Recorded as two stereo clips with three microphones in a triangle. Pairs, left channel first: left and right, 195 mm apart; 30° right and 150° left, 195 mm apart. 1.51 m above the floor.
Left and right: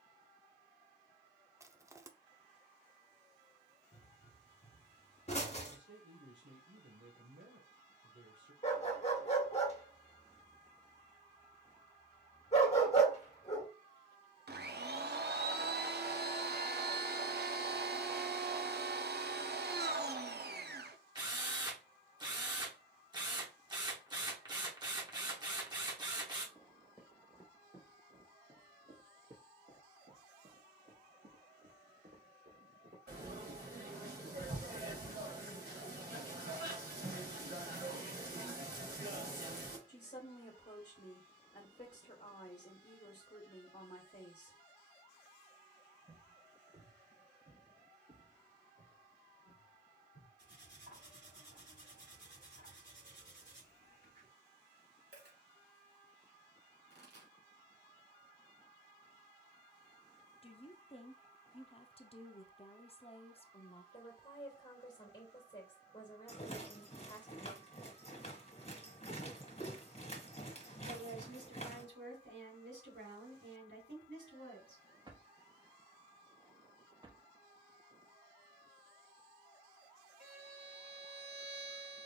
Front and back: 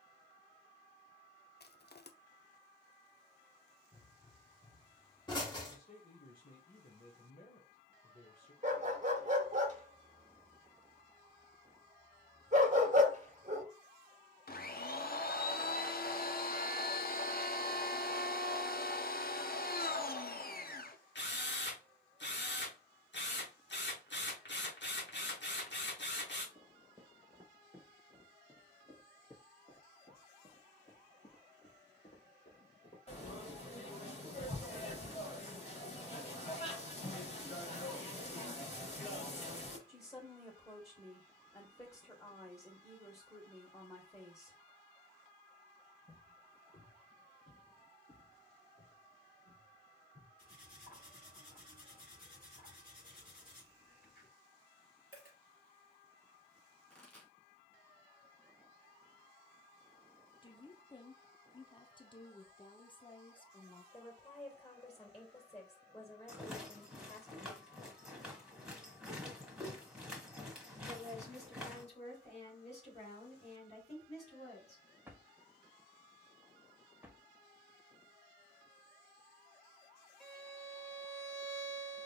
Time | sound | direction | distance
1.6 | crushing | 15° right | 0.6 m
3.9 | a pop | 35° left | 1.4 m
5.7 | a man speaking | 70° right | 1.3 m
8.6 | a dog barking | 125° left | 1.5 m
14.5 | a blender | 65° right | 0.7 m
21.1 | a drill | 20° right | 1.5 m
26.6 | footsteps | 175° right | 1.7 m
33.1 | frying | 80° right | 2.5 m
39.9 | a woman speaking | 40° left | 1.4 m
46.1 | footsteps | 30° right | 2.5 m
50.4 | cutlery clinking | 70° right | 3 m
55.1 | a dropped coin | 70° right | 3 m
56.9 | a pop | 110° right | 2.5 m
60.4 | a woman speaking | 30° left | 0.6 m
63.9 | a woman speaking | 35° left | 1.7 m
66.3 | a rattle | 70° left | 1.6 m
70.8 | a woman speaking | 85° right | 3.5 m
75.1 | a drawer | 135° right | 0.9 m
80.2 | a violin | 120° right | 1.2 m